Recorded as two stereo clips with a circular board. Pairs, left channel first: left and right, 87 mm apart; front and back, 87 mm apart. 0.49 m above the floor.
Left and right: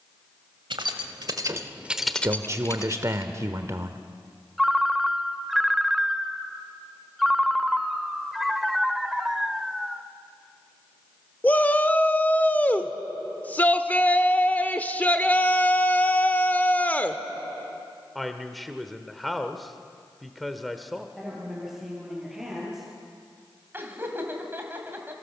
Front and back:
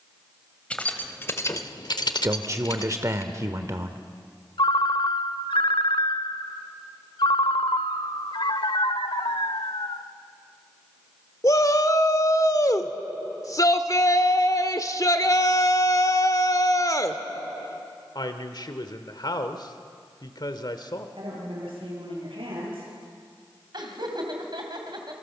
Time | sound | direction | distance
0.7 | keys jangling | 75° right | 1.9 m
2.2 | a man speaking | 135° right | 1.1 m
4.6 | a ringtone | straight ahead | 0.9 m
11.4 | a shout | 25° left | 1.2 m
18.1 | a woman speaking | straight ahead | 1.3 m
21.2 | a woman speaking | 175° right | 8.5 m
23.7 | laughter | 155° right | 2.5 m